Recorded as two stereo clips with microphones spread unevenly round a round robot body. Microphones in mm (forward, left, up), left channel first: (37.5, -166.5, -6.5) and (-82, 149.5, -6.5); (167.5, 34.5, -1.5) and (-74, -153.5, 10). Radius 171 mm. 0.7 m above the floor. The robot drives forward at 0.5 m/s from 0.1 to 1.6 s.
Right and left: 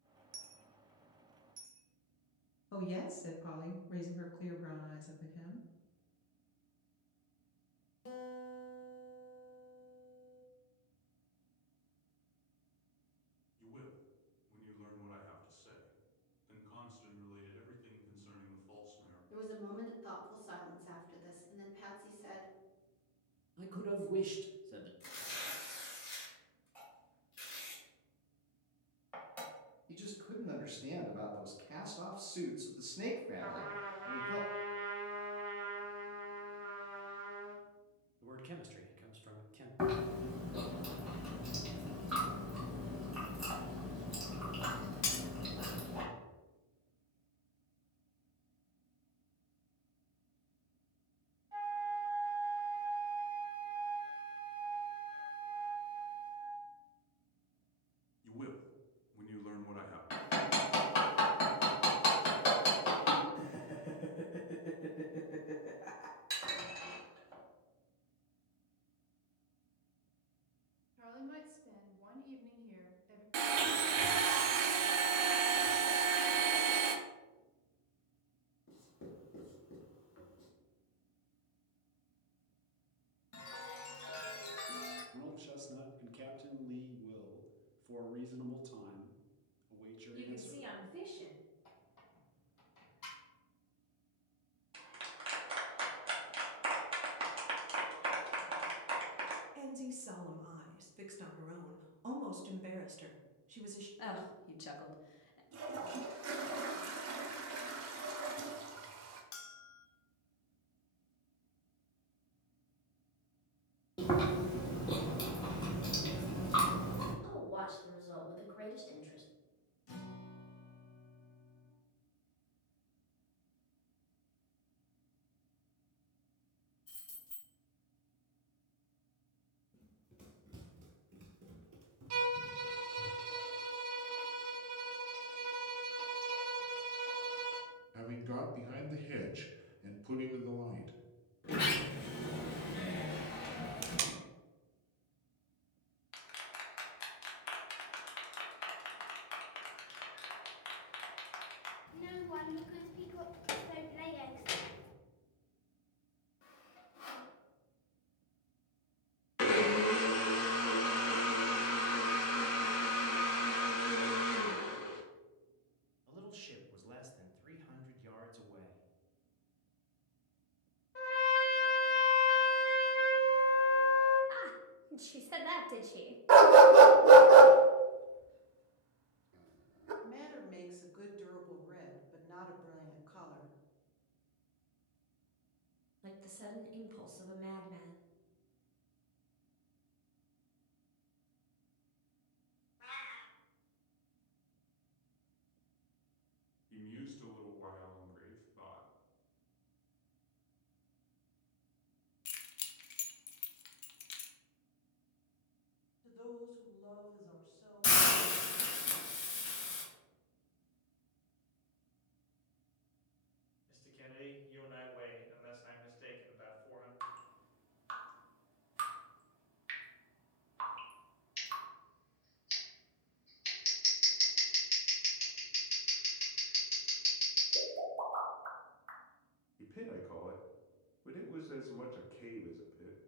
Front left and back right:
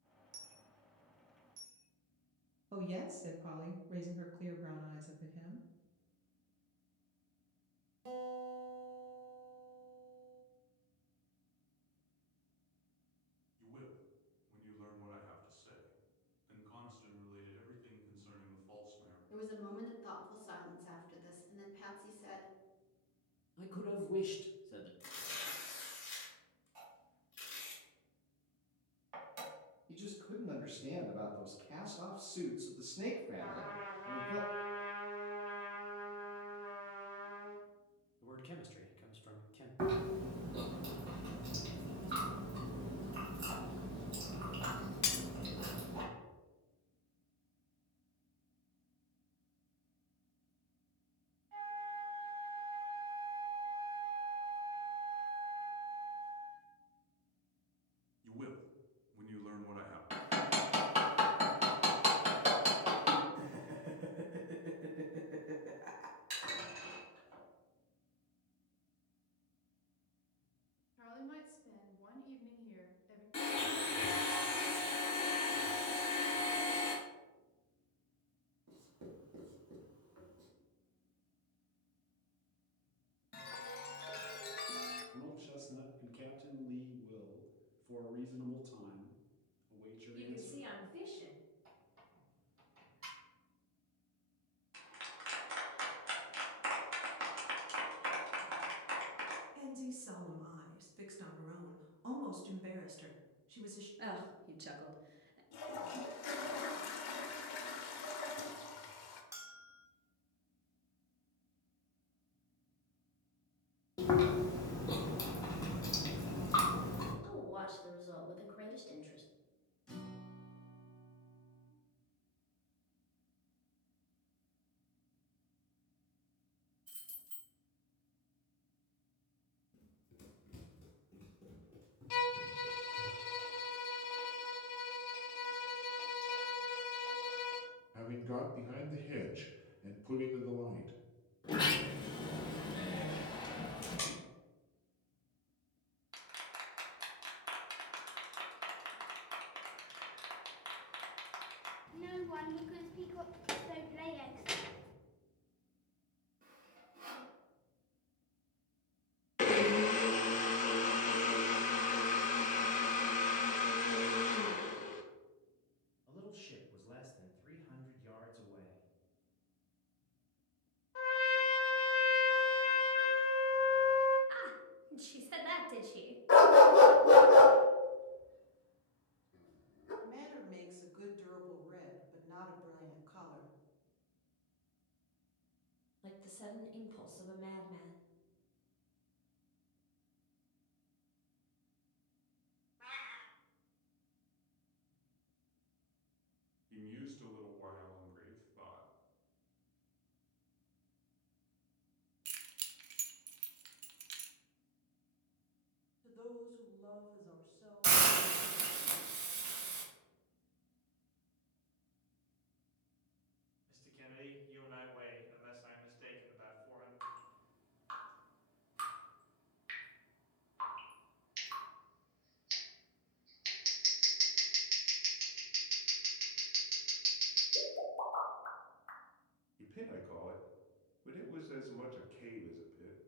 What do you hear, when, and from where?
0.3 s a dropped coin: straight behind, 0.6 m
2.7 s a woman speaking: 85° right, 0.6 m
8.1 s a guitar: 120° right, 0.8 m
13.6 s a man speaking: 140° right, 1.9 m
19.3 s a woman speaking: 15° right, 1.2 m
23.6 s a man speaking: 70° left, 0.6 m
25.0 s tearing paper: 10° right, 1.7 m
26.8 s cutlery clinking: 155° right, 1.5 m
29.9 s a man speaking: 155° left, 0.7 m
33.4 s a trumpet: 110° left, 1.0 m
38.2 s a man speaking: 80° left, 0.5 m
39.8 s chewing: 160° right, 1.8 m
45.0 s breaking glass: 20° right, 0.6 m
51.5 s a flute: 170° right, 1.2 m
58.2 s a man speaking: 110° right, 0.7 m
60.1 s hammering: 70° right, 1.7 m
63.4 s laughter: 125° right, 0.6 m
66.3 s dishes clattering: 170° right, 1.7 m
71.0 s a woman speaking: 60° left, 0.8 m
73.3 s a blender: 115° left, 0.6 m
78.7 s writing: 115° right, 1.4 m
83.3 s a chime: 20° right, 0.7 m
85.1 s a man speaking: 165° left, 0.8 m
90.1 s a woman speaking: 175° right, 1.2 m
91.7 s a squeak: 100° right, 1.5 m
94.7 s a clap: straight behind, 1.1 m
99.5 s a woman speaking: 175° left, 0.8 m
104.0 s a woman speaking: 85° right, 0.8 m
105.5 s a toilet flushing: 60° left, 0.6 m
109.3 s a bell: 60° right, 0.7 m
114.0 s chewing: 15° right, 0.9 m
117.2 s a woman speaking: 70° right, 2 m
119.9 s a guitar: 50° right, 1.6 m
126.9 s keys jangling: 75° right, 2.0 m
129.7 s running footsteps: 10° left, 0.9 m; by 133.1 s 155° left, 1.4 m
132.1 s a violin: 60° left, 0.5 m
137.9 s a man speaking: 140° left, 0.8 m
141.4 s a sliding door: 25° right, 0.5 m
143.8 s tape being pulled: 120° left, 0.6 m
146.1 s a clap: 65° right, 1.0 m
151.9 s a child speaking: 55° right, 0.6 m
156.4 s sawing: 75° right, 0.8 m
159.4 s a blender: 25° right, 0.6 m
166.1 s a man speaking: 120° left, 0.8 m
170.9 s a trumpet: 10° right, 0.7 m
174.3 s a woman speaking: 170° right, 0.7 m
176.3 s a dog barking: 95° left, 0.7 m
180.0 s a woman speaking: 155° right, 1.1 m
186.0 s a woman speaking: 85° left, 1.0 m
192.8 s a cat meowing: 55° right, 1.3 m
196.7 s a man speaking: 100° right, 1.2 m
202.2 s keys jangling: 105° right, 0.5 m
206.0 s a woman speaking: 45° right, 1.4 m
207.8 s a hiss: 125° right, 0.9 m
213.7 s a man speaking: 125° right, 1.6 m
217.0 s dripping: 165° left, 1.0 m
221.4 s scissors: 140° right, 1.7 m
227.5 s a pop: 70° left, 1.0 m
229.6 s a man speaking: 135° right, 0.7 m